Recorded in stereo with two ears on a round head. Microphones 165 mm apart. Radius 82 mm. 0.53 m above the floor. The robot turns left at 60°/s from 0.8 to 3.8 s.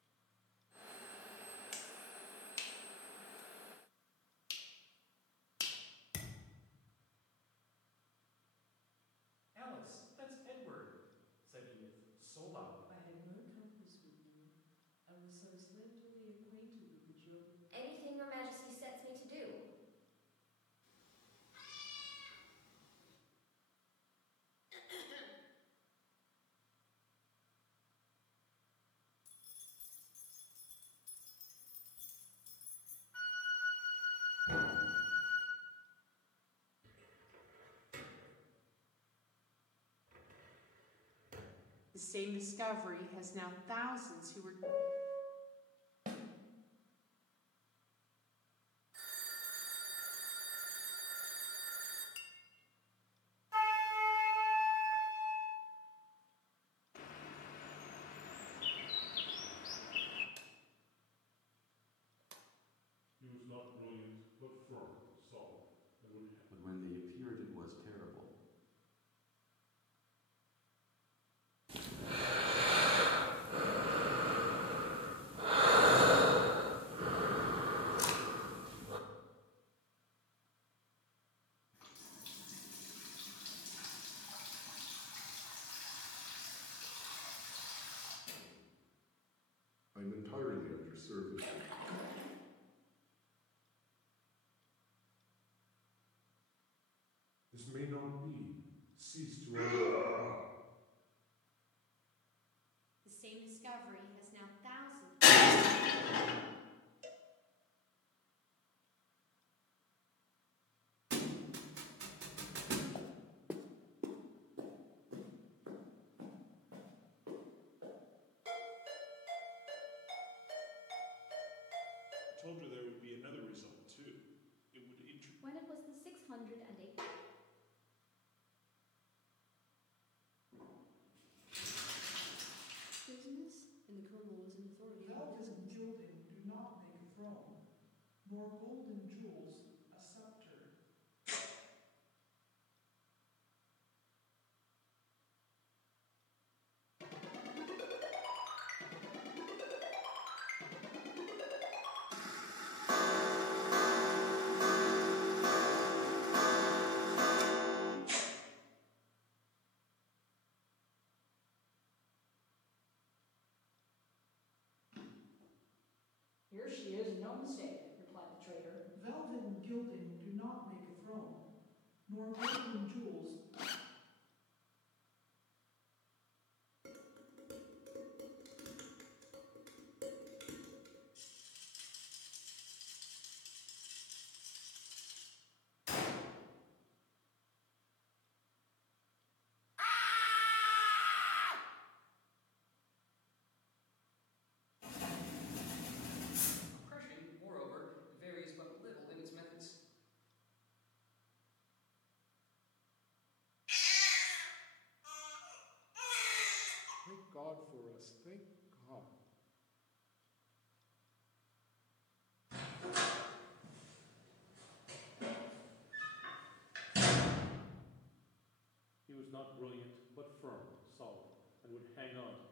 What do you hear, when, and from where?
1.7 s a finger snap: centre (ahead or behind), 0.9 m; by 5.8 s 20° left (ahead or behind), 0.9 m
6.1 s a thud: 40° left (ahead or behind), 0.8 m
9.6 s a man speaking: 10° right (ahead or behind), 2.5 m
12.9 s a woman speaking: 65° right (ahead or behind), 2.0 m
17.7 s a woman speaking: 60° right (ahead or behind), 1.8 m
20.8 s a cat meowing: 50° left (ahead or behind), 1.9 m
24.7 s throat clearing: 65° left (ahead or behind), 1.3 m
29.2 s keys jangling: 35° left (ahead or behind), 1.5 m
33.1 s a flute: 5° left (ahead or behind), 1.0 m
34.5 s knocking: 65° right (ahead or behind), 3 m
36.8 s a cupboard door: 40° right (ahead or behind), 0.6 m
41.9 s a woman speaking: 15° right (ahead or behind), 0.7 m
44.6 s a piano: 20° left (ahead or behind), 1.8 m
46.1 s a snare drum: 40° right (ahead or behind), 1.0 m
48.9 s a phone ringing: 55° right (ahead or behind), 0.8 m
52.2 s a clink: 65° left (ahead or behind), 0.8 m
53.5 s a flute: 15° right (ahead or behind), 0.8 m
57.0 s a bird: 40° left (ahead or behind), 0.6 m
60.4 s a drawer: 55° right (ahead or behind), 0.7 m
63.2 s a man speaking: 65° right (ahead or behind), 3 m
66.5 s a man speaking: 15° right (ahead or behind), 1.0 m
71.7 s breathing: 30° right (ahead or behind), 0.6 m
78.0 s a crack: 20° left (ahead or behind), 0.8 m
81.7 s a running tap: 5° left (ahead or behind), 2 m
88.3 s a microwave: 35° left (ahead or behind), 1.7 m
90.0 s a man speaking: 15° right (ahead or behind), 1.4 m
91.4 s a splash: 85° right, 1.3 m
97.5 s a man speaking: 60° right (ahead or behind), 1.2 m
99.5 s a scream: 75° right (ahead or behind), 3.5 m
103.0 s a woman speaking: 35° right (ahead or behind), 0.9 m
105.2 s breaking glass: 75° left (ahead or behind), 1.5 m
107.0 s a cowbell: 40° right (ahead or behind), 0.7 m
111.1 s a thud: 60° right (ahead or behind), 0.8 m
113.0 s footsteps: 35° left (ahead or behind), 0.9 m; by 117.9 s 85° right, 5 m
118.5 s a ringtone: 35° right (ahead or behind), 3.5 m
122.3 s a man speaking: 35° right (ahead or behind), 1.0 m
125.4 s a woman speaking: centre (ahead or behind), 0.8 m
127.0 s a snare drum: 30° right (ahead or behind), 2 m
130.5 s crumpling: 25° right (ahead or behind), 3.5 m
133.1 s a woman speaking: 35° right (ahead or behind), 0.9 m
135.0 s a woman speaking: 70° right (ahead or behind), 3 m
141.3 s tearing paper: 45° left (ahead or behind), 1.8 m
147.0 s a ringtone: 40° left (ahead or behind), 3.5 m
152.1 s a chime: 20° right (ahead or behind), 0.7 m
158.1 s tearing paper: 30° right (ahead or behind), 1.5 m
164.9 s a drawer: 50° right (ahead or behind), 1.5 m
166.5 s a woman speaking: 10° left (ahead or behind), 2 m
168.9 s a woman speaking: 70° right (ahead or behind), 3.5 m
172.3 s a zipper: 55° left (ahead or behind), 0.6 m
176.8 s dishes clattering: 65° right (ahead or behind), 1.1 m
181.2 s a rattle: 55° left (ahead or behind), 1.7 m
185.9 s a gunshot: 45° left (ahead or behind), 3 m
189.8 s a scream: 10° left (ahead or behind), 0.6 m
194.8 s writing: 50° left (ahead or behind), 2.5 m
196.7 s a man speaking: 65° left (ahead or behind), 2 m
203.7 s a baby crying: 50° left (ahead or behind), 1.5 m
207.1 s a man speaking: 5° left (ahead or behind), 0.7 m
212.5 s a dog barking: 55° right (ahead or behind), 2 m
219.1 s a man speaking: 15° left (ahead or behind), 0.7 m